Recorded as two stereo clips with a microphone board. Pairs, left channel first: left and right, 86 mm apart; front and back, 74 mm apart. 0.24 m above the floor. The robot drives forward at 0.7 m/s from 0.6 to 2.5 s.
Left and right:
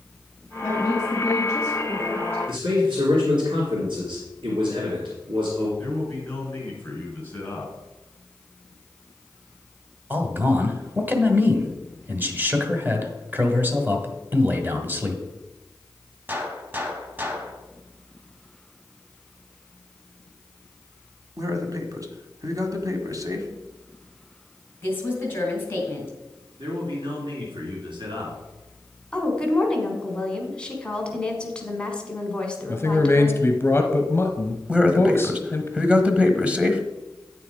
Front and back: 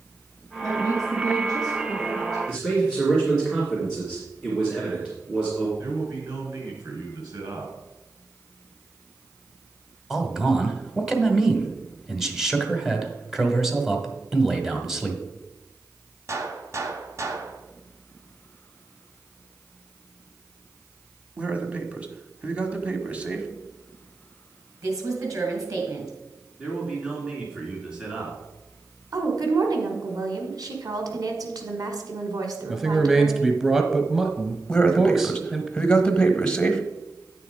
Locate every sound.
0.6 s a woman speaking: 140° left, 1.9 m; by 2.4 s 160° left, 3 m
2.5 s a man speaking: 100° right, 2.5 m
5.8 s a man speaking: 155° left, 3.5 m
10.1 s a man speaking: 100° right, 1.3 m
16.3 s a gunshot: 150° right, 1.3 m
21.4 s a man speaking: 110° right, 1.3 m
24.8 s a woman speaking: 150° left, 2.5 m
26.6 s a man speaking: 105° right, 3 m
29.1 s a woman speaking: 165° left, 1.7 m
32.7 s a man speaking: 100° left, 1.2 m
34.7 s a man speaking: 45° right, 1.0 m